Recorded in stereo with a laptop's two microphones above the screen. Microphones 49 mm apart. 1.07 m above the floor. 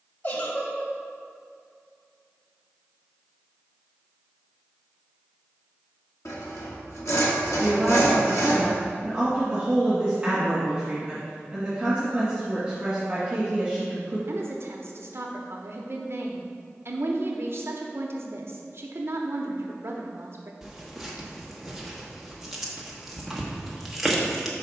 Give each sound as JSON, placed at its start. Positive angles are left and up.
{"t": 0.2, "sound": "a giggle", "side_deg": 40, "distance_m": 0.9}
{"t": 6.2, "sound": "sawing", "side_deg": 75, "distance_m": 1.0}
{"t": 7.6, "sound": "a woman speaking", "side_deg": -20, "distance_m": 1.8}
{"t": 14.3, "sound": "a woman speaking", "side_deg": -55, "distance_m": 0.9}
{"t": 20.6, "sound": "tearing paper", "side_deg": -5, "distance_m": 1.2}